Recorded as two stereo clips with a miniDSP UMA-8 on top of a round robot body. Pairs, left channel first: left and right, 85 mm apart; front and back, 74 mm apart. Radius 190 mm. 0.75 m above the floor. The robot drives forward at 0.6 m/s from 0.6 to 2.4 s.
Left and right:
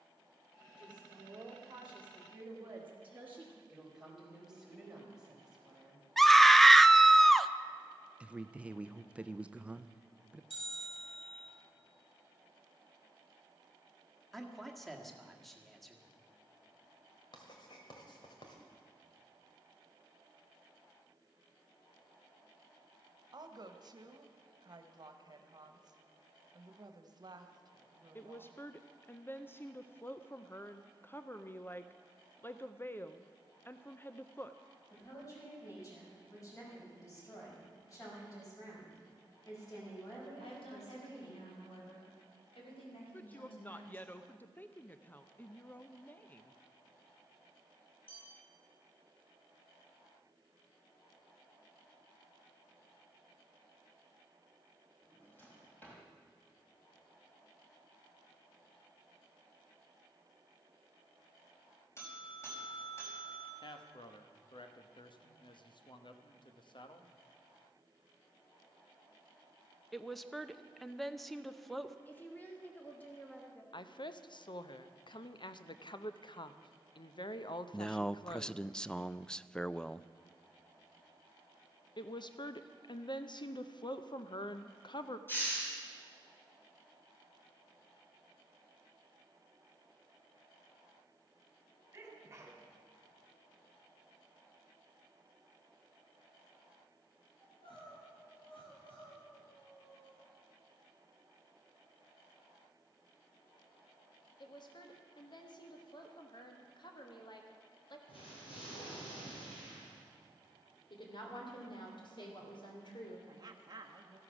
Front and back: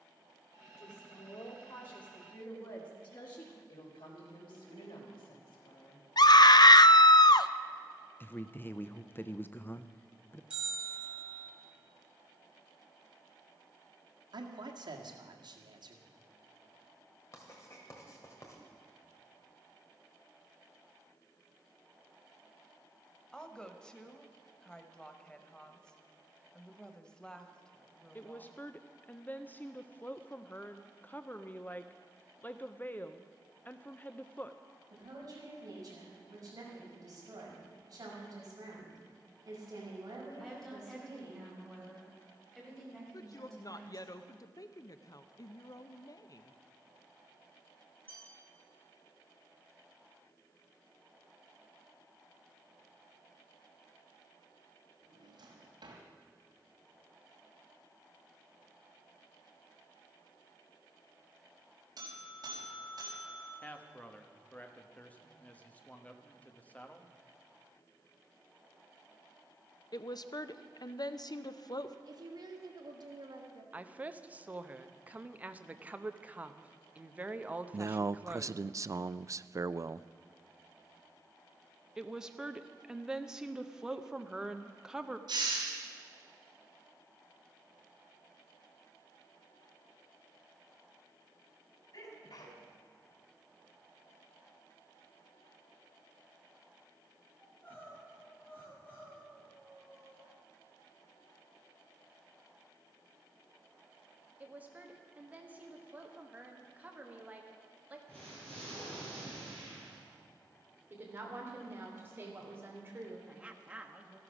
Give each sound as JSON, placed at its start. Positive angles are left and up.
{"t": 0.8, "sound": "a woman speaking", "azimuth_deg": -15, "distance_m": 3.0}
{"t": 3.7, "sound": "a woman speaking", "azimuth_deg": -5, "distance_m": 4.5}
{"t": 6.2, "sound": "a scream", "azimuth_deg": 5, "distance_m": 0.6}
{"t": 8.2, "sound": "a man speaking", "azimuth_deg": -30, "distance_m": 0.8}
{"t": 10.5, "sound": "a bell", "azimuth_deg": 105, "distance_m": 5.0}
{"t": 14.3, "sound": "a man speaking", "azimuth_deg": 180, "distance_m": 1.9}
{"t": 17.3, "sound": "writing", "azimuth_deg": 55, "distance_m": 1.8}
{"t": 23.3, "sound": "a woman speaking", "azimuth_deg": -75, "distance_m": 1.6}
{"t": 28.1, "sound": "a woman speaking", "azimuth_deg": 45, "distance_m": 0.7}
{"t": 34.9, "sound": "a woman speaking", "azimuth_deg": 140, "distance_m": 6.0}
{"t": 40.4, "sound": "a woman speaking", "azimuth_deg": 85, "distance_m": 4.5}
{"t": 43.1, "sound": "a woman speaking", "azimuth_deg": 25, "distance_m": 0.8}
{"t": 48.1, "sound": "a bell", "azimuth_deg": 75, "distance_m": 6.0}
{"t": 55.0, "sound": "a drawer", "azimuth_deg": 160, "distance_m": 2.5}
{"t": 62.0, "sound": "a buzzer", "azimuth_deg": 150, "distance_m": 5.0}
{"t": 63.6, "sound": "a man speaking", "azimuth_deg": 70, "distance_m": 1.2}
{"t": 69.9, "sound": "a woman speaking", "azimuth_deg": 0, "distance_m": 0.9}
{"t": 72.1, "sound": "a woman speaking", "azimuth_deg": 160, "distance_m": 2.5}
{"t": 73.7, "sound": "a woman speaking", "azimuth_deg": 110, "distance_m": 0.8}
{"t": 77.7, "sound": "a man speaking", "azimuth_deg": 170, "distance_m": 0.5}
{"t": 82.0, "sound": "a woman speaking", "azimuth_deg": 100, "distance_m": 0.8}
{"t": 85.3, "sound": "a hiss", "azimuth_deg": 160, "distance_m": 4.0}
{"t": 91.9, "sound": "a sneeze", "azimuth_deg": -30, "distance_m": 4.0}
{"t": 97.4, "sound": "crying", "azimuth_deg": 70, "distance_m": 3.5}
{"t": 104.4, "sound": "a woman speaking", "azimuth_deg": 115, "distance_m": 1.8}
{"t": 108.1, "sound": "an explosion", "azimuth_deg": 85, "distance_m": 4.5}
{"t": 110.9, "sound": "a woman speaking", "azimuth_deg": 120, "distance_m": 2.5}
{"t": 113.3, "sound": "a woman speaking", "azimuth_deg": -110, "distance_m": 1.0}